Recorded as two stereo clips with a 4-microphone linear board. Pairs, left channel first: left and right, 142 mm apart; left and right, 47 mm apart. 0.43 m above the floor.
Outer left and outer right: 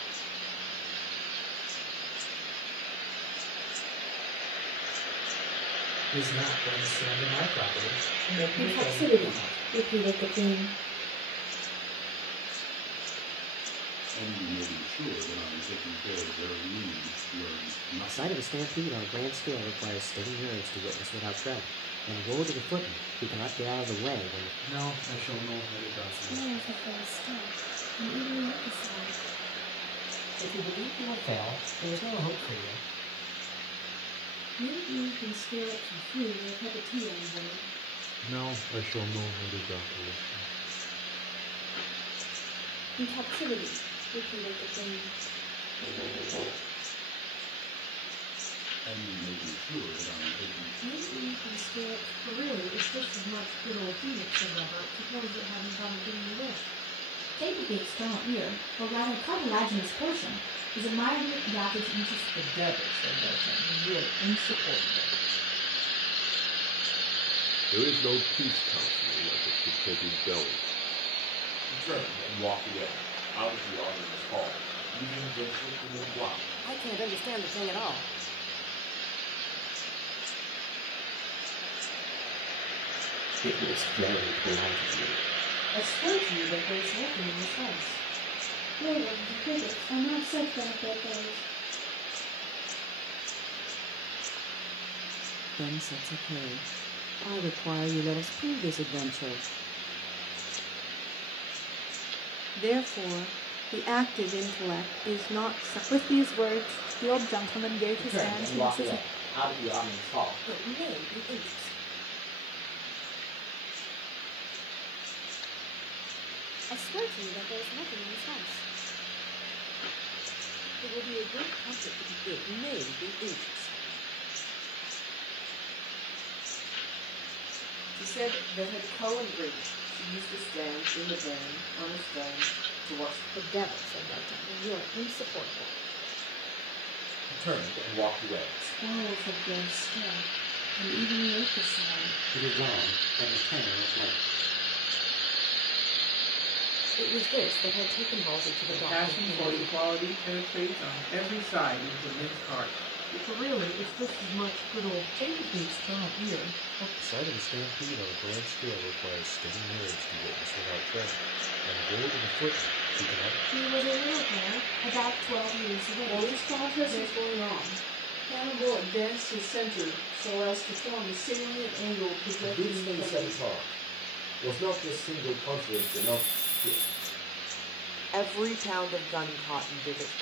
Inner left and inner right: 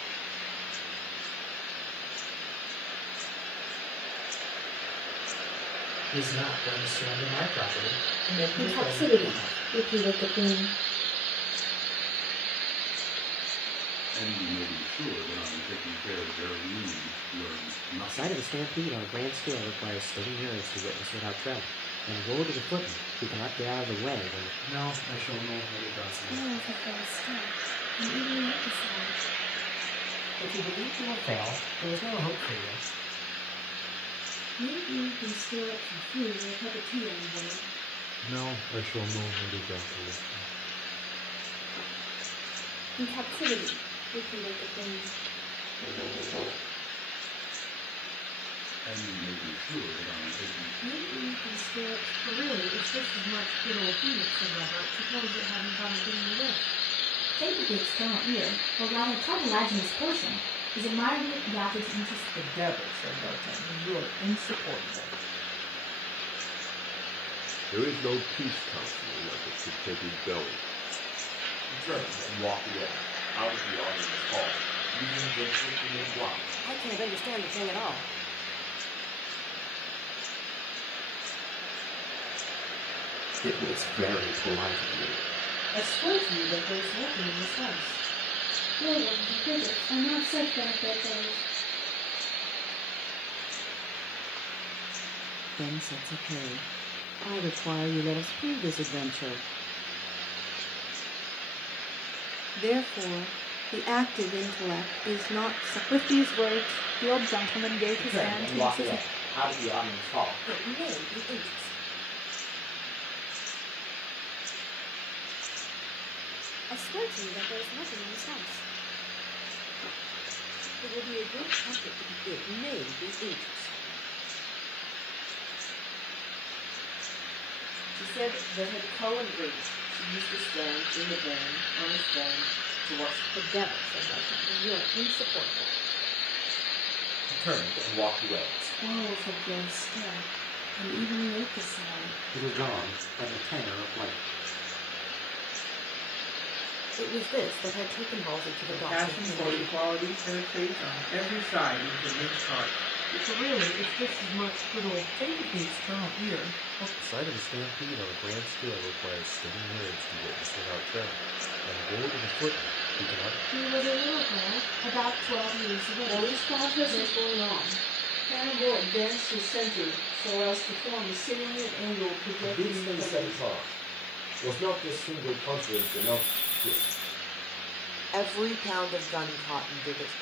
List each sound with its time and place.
6.1 s a man speaking: 5° left (ahead or behind), 9 m
8.6 s a woman speaking: 60° right (ahead or behind), 2.5 m
14.1 s a man speaking: 40° right (ahead or behind), 5 m
18.1 s a man speaking: 20° right (ahead or behind), 0.9 m
24.6 s a man speaking: 10° right (ahead or behind), 5.5 m
26.1 s a woman speaking: 45° right (ahead or behind), 3 m
30.4 s a man speaking: 45° left (ahead or behind), 3 m
34.6 s a woman speaking: 20° right (ahead or behind), 5 m
38.2 s a man speaking: 5° right (ahead or behind), 1.3 m
43.0 s a woman speaking: 45° left (ahead or behind), 2.5 m
45.8 s knocking: 5° right (ahead or behind), 6 m
48.8 s a man speaking: 20° right (ahead or behind), 9 m
50.8 s a woman speaking: 55° right (ahead or behind), 4 m
52.2 s a woman speaking: 35° right (ahead or behind), 6.5 m
57.4 s a woman speaking: 10° right (ahead or behind), 8.5 m
62.4 s a woman speaking: 70° right (ahead or behind), 2.5 m
67.7 s a man speaking: 25° right (ahead or behind), 1.3 m
71.7 s a man speaking: centre (ahead or behind), 9 m
76.6 s a man speaking: 15° left (ahead or behind), 1.5 m
83.4 s a man speaking: 60° right (ahead or behind), 3 m
85.7 s a woman speaking: 10° left (ahead or behind), 8 m
88.8 s a woman speaking: 5° left (ahead or behind), 7 m
95.6 s a woman speaking: 25° right (ahead or behind), 0.9 m
102.6 s a woman speaking: 5° right (ahead or behind), 1.3 m
105.9 s a woman speaking: 20° left (ahead or behind), 0.9 m
108.0 s a man speaking: 10° right (ahead or behind), 6.5 m
110.5 s a woman speaking: 55° right (ahead or behind), 3 m
116.7 s a woman speaking: centre (ahead or behind), 1.2 m
120.8 s a woman speaking: 10° left (ahead or behind), 1.1 m
122.2 s a woman speaking: 20° left (ahead or behind), 1.5 m
128.0 s a woman speaking: centre (ahead or behind), 7.5 m
133.3 s a woman speaking: 20° left (ahead or behind), 1.6 m
137.3 s a man speaking: 40° right (ahead or behind), 2.5 m
138.6 s a woman speaking: 5° right (ahead or behind), 8 m
142.3 s a man speaking: 70° right (ahead or behind), 3.5 m
147.0 s a woman speaking: 45° left (ahead or behind), 1.2 m
148.7 s a man speaking: 5° left (ahead or behind), 6.5 m
153.3 s a woman speaking: 20° left (ahead or behind), 5.5 m
155.2 s a woman speaking: 40° right (ahead or behind), 2.5 m
157.0 s a man speaking: 45° right (ahead or behind), 1.3 m
163.5 s a woman speaking: 20° left (ahead or behind), 5.5 m
166.1 s a woman speaking: 15° right (ahead or behind), 7 m
172.4 s a man speaking: 10° right (ahead or behind), 9 m
175.7 s a bell: 25° left (ahead or behind), 4 m
178.1 s a woman speaking: 5° left (ahead or behind), 1.7 m